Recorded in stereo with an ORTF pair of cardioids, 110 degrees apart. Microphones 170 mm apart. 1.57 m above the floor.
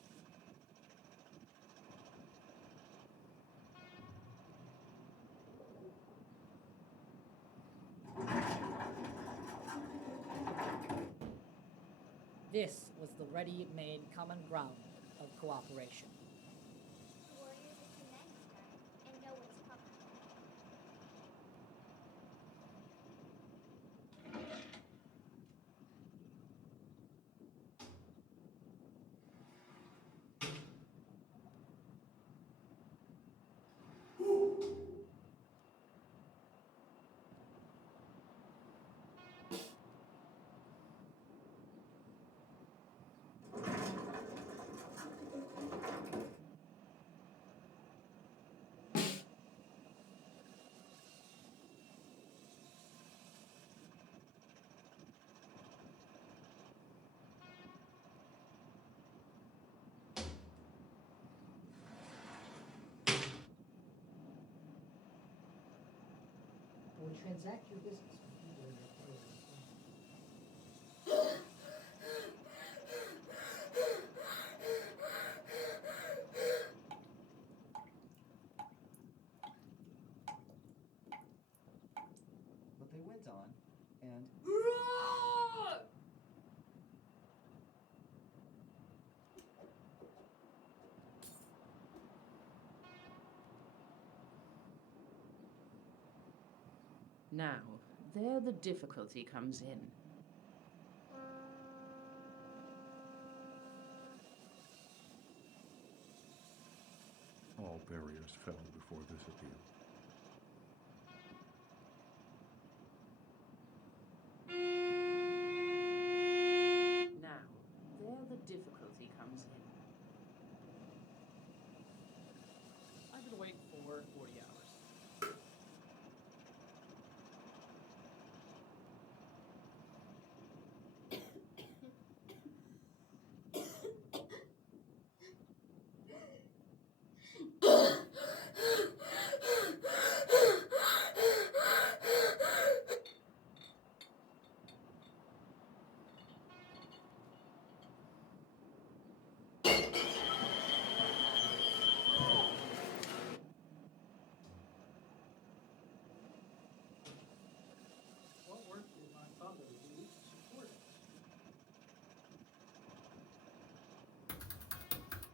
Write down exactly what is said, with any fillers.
This was the ready-made common ground of cooperation. Warriors is next time and know what's coming. When you transact your business with people in your But they went on, and now, there the difficulty comes in. All barriers fell before this appeal. Now, there the difficulty comes in. I've been waiting for forty hours.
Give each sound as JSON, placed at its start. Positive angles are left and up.
{"t": 4.0, "sound": "a splash", "azimuth_deg": 30, "distance_m": 2.5}
{"t": 8.0, "sound": "a sliding door", "azimuth_deg": 15, "distance_m": 4.0}
{"t": 11.2, "sound": "a gunshot", "azimuth_deg": -40, "distance_m": 0.5}
{"t": 12.5, "sound": "a man speaking", "azimuth_deg": -50, "distance_m": 0.5}
{"t": 17.3, "sound": "a woman speaking", "azimuth_deg": 5, "distance_m": 2.0}
{"t": 24.1, "sound": "a drawer", "azimuth_deg": 5, "distance_m": 2.0}
{"t": 27.8, "sound": "a rattle", "azimuth_deg": 5, "distance_m": 3.0}
{"t": 34.2, "sound": "a shout", "azimuth_deg": 50, "distance_m": 3.0}
{"t": 39.5, "sound": "a snare drum", "azimuth_deg": -35, "distance_m": 1.3}
{"t": 43.4, "sound": "a sliding door", "azimuth_deg": -15, "distance_m": 1.4}
{"t": 49.0, "sound": "a snare drum", "azimuth_deg": 60, "distance_m": 1.5}
{"t": 60.2, "sound": "a rattle", "azimuth_deg": -5, "distance_m": 0.5}
{"t": 67.0, "sound": "a man speaking", "azimuth_deg": 35, "distance_m": 2.5}
{"t": 71.1, "sound": "breathing", "azimuth_deg": 55, "distance_m": 1.1}
{"t": 76.9, "sound": "dripping", "azimuth_deg": -35, "distance_m": 1.2}
{"t": 82.8, "sound": "a man speaking", "azimuth_deg": 5, "distance_m": 4.0}
{"t": 84.4, "sound": "a shout", "azimuth_deg": 15, "distance_m": 2.5}
{"t": 89.3, "sound": "a whoosh", "azimuth_deg": 40, "distance_m": 4.0}
{"t": 91.2, "sound": "keys jangling", "azimuth_deg": -5, "distance_m": 2.0}
{"t": 97.3, "sound": "a woman speaking", "azimuth_deg": -65, "distance_m": 0.6}
{"t": 101.1, "sound": "a trumpet", "azimuth_deg": 25, "distance_m": 2.5}
{"t": 107.6, "sound": "a man speaking", "azimuth_deg": -10, "distance_m": 0.5}
{"t": 114.5, "sound": "a violin", "azimuth_deg": -15, "distance_m": 1.5}
{"t": 117.2, "sound": "a woman speaking", "azimuth_deg": 15, "distance_m": 1.2}
{"t": 123.1, "sound": "a man speaking", "azimuth_deg": 40, "distance_m": 0.6}
{"t": 125.2, "sound": "tapping", "azimuth_deg": -20, "distance_m": 1.3}
{"t": 131.1, "sound": "a cough", "azimuth_deg": 45, "distance_m": 3.5}
{"t": 134.3, "sound": "a gasp", "azimuth_deg": 30, "distance_m": 1.9}
{"t": 137.6, "sound": "breathing", "azimuth_deg": 30, "distance_m": 0.7}
{"t": 143.1, "sound": "breaking glass", "azimuth_deg": 35, "distance_m": 3.0}
{"t": 149.9, "sound": "an alarm", "azimuth_deg": 70, "distance_m": 0.5}
{"t": 154.4, "sound": "a rattle", "azimuth_deg": 25, "distance_m": 2.5}
{"t": 158.4, "sound": "a man speaking", "azimuth_deg": 15, "distance_m": 2.0}
{"t": 164.3, "sound": "typing on a keyboard", "azimuth_deg": 20, "distance_m": 2.0}